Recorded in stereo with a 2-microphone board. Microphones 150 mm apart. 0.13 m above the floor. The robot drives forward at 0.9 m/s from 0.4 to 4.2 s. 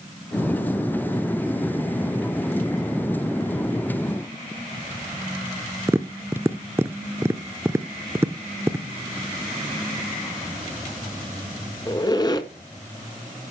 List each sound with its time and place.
5.9 s tapping: 20° right (ahead or behind), 0.6 m
11.9 s a squeak: 30° left (ahead or behind), 0.7 m